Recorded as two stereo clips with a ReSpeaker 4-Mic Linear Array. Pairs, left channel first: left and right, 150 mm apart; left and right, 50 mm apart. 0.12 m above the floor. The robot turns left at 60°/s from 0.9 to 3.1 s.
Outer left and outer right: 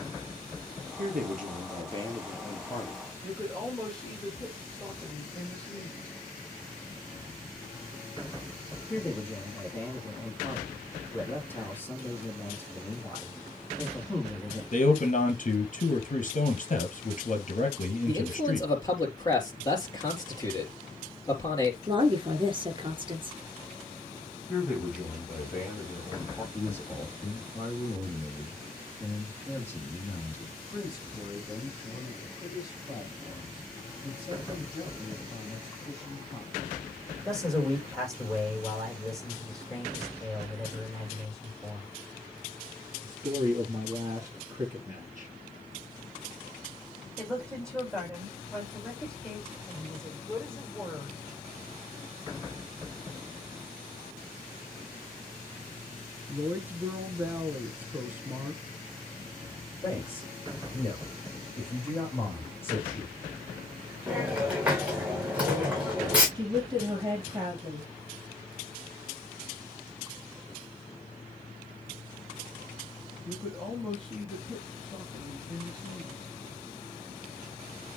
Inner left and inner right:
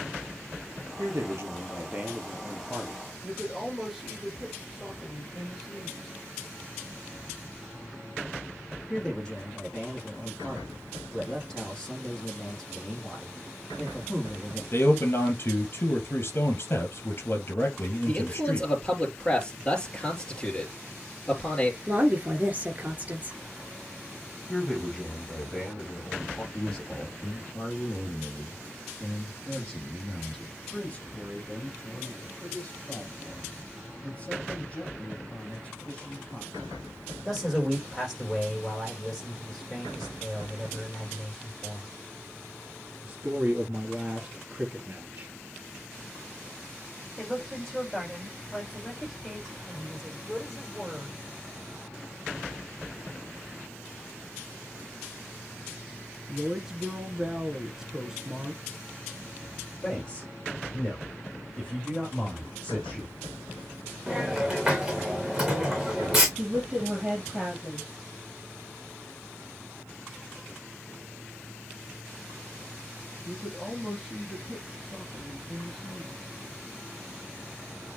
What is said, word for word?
Here there was a band of their own party. You could almost see the pictures talking in the sleeves. Here they were joined by a band of their own party, who had left town Sundays and nights for the meanwhile, and for whom they were. They opened onto two or three stone steps, which led directly into the street. The influence of a public press thus constituted upon a... Long before this, said Constance. Here they were joined by a band of their own party. It was all entirely ordinary and handsomely mounted. Prince Corey then formed the prettiest platform, with something gently upon it pushing confidence. Thus has a week passed away while I listened to the strangest tale that ever imagination formed. Story of my last cricket match. They looked into a garden where the wicket gate was as good as his word. Lloydsboro Valley postmark. Thanks. No, if you do not mind, said she. She lifted her head proudly. You could almost see the picture softening in the snow.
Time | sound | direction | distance
1.0 | a man speaking | 85° right | 3 m
3.2 | a man speaking | 5° left (ahead or behind) | 6.5 m
8.9 | a man speaking | 10° left (ahead or behind) | 4.5 m
14.7 | a man speaking | 50° left (ahead or behind) | 2.5 m
18.1 | a man speaking | 25° left (ahead or behind) | 2.5 m
21.9 | a woman speaking | 30° right (ahead or behind) | 1.9 m
24.5 | a man speaking | centre (ahead or behind) | 6 m
26.5 | a man speaking | 10° left (ahead or behind) | 4.5 m
30.7 | a man speaking | 25° left (ahead or behind) | 5.5 m
37.2 | a man speaking | 5° left (ahead or behind) | 6 m
43.0 | a man speaking | 20° right (ahead or behind) | 2 m
47.2 | a woman speaking | 5° left (ahead or behind) | 7.5 m
49.7 | a woman speaking | 5° left (ahead or behind) | 7 m
56.3 | a woman speaking | 10° right (ahead or behind) | 1.3 m
59.8 | a man speaking | 15° left (ahead or behind) | 6.5 m
64.1 | a hiss | 10° right (ahead or behind) | 3.5 m
66.3 | a woman speaking | 20° right (ahead or behind) | 3 m
73.2 | a man speaking | 5° left (ahead or behind) | 3.5 m